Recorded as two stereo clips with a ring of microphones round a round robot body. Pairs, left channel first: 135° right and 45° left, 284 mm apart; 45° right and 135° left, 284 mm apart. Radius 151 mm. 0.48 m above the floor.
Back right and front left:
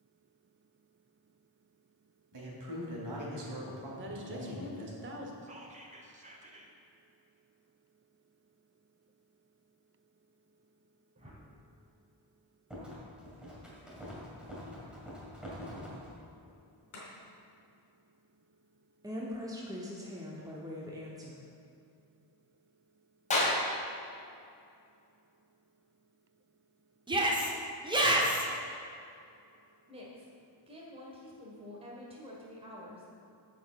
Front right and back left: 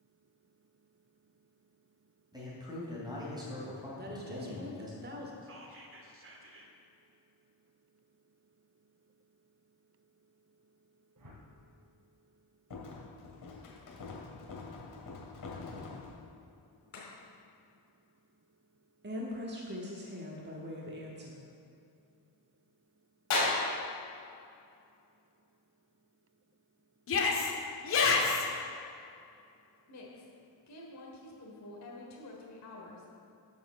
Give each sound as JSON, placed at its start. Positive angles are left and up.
{"t": 2.3, "sound": "a man speaking", "azimuth_deg": 60, "distance_m": 3.0}
{"t": 4.0, "sound": "a woman speaking", "azimuth_deg": 85, "distance_m": 1.5}
{"t": 5.4, "sound": "whispering", "azimuth_deg": 105, "distance_m": 1.4}
{"t": 11.2, "sound": "a whoosh", "azimuth_deg": 115, "distance_m": 2.0}
{"t": 12.7, "sound": "a rattle", "azimuth_deg": -40, "distance_m": 2.0}
{"t": 16.9, "sound": "chopping", "azimuth_deg": -85, "distance_m": 3.5}
{"t": 19.0, "sound": "a woman speaking", "azimuth_deg": 115, "distance_m": 1.1}
{"t": 23.3, "sound": "a clap", "azimuth_deg": -70, "distance_m": 3.0}
{"t": 27.1, "sound": "a shout", "azimuth_deg": -25, "distance_m": 1.6}
{"t": 29.9, "sound": "a woman speaking", "azimuth_deg": -25, "distance_m": 1.8}